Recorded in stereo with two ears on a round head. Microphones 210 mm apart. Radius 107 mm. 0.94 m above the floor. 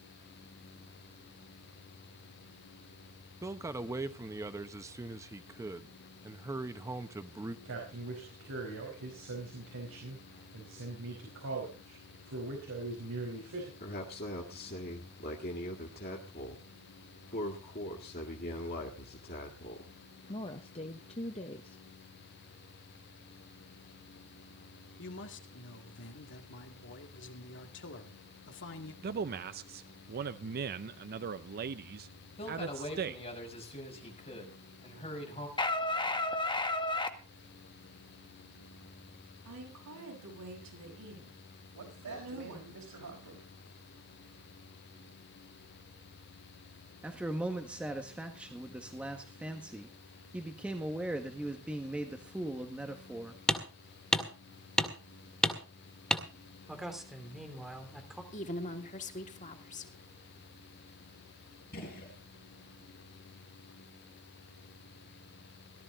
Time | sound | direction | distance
3.4 | a man speaking | 10° right (ahead or behind) | 0.9 m
7.7 | a man speaking | 65° right (ahead or behind) | 4.5 m
13.8 | a man speaking | 40° left (ahead or behind) | 2.0 m
20.3 | a woman speaking | 25° left (ahead or behind) | 0.7 m
25.0 | a man speaking | 55° left (ahead or behind) | 2 m
29.0 | a man speaking | 40° right (ahead or behind) | 0.6 m
32.4 | a man speaking | 25° left (ahead or behind) | 6 m
35.6 | a scream | 20° left (ahead or behind) | 1.9 m
39.5 | a woman speaking | 85° right | 6.5 m
41.8 | a man speaking | 80° right | 4 m
47.0 | a man speaking | 5° right (ahead or behind) | 1.5 m
53.5 | hammering | 5° left (ahead or behind) | 1.6 m
56.7 | a man speaking | centre (ahead or behind) | 3.5 m
58.3 | a woman speaking | 30° left (ahead or behind) | 1.9 m
61.7 | a gunshot | 40° left (ahead or behind) | 4.5 m